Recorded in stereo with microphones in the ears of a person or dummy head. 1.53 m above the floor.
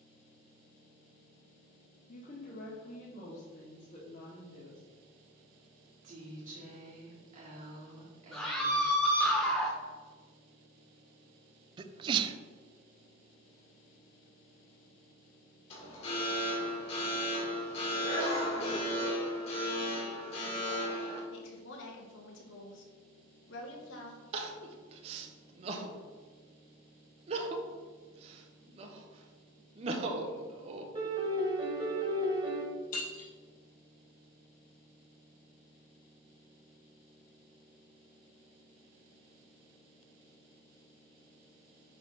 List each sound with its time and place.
2.1 s a woman speaking: 50° left (ahead or behind), 1.4 m; by 4.8 s 55° left (ahead or behind), 4.5 m
6.0 s a woman speaking: 50° right (ahead or behind), 2.5 m
8.3 s a scream: 15° left (ahead or behind), 2 m
11.8 s a sneeze: 30° right (ahead or behind), 0.6 m
15.7 s an alarm: 40° left (ahead or behind), 3 m
21.3 s a woman speaking: 80° left, 1.9 m
24.3 s crying: 35° right (ahead or behind), 1.0 m
30.9 s a piano: 25° right (ahead or behind), 1.9 m
32.9 s breaking glass: 55° left (ahead or behind), 3.5 m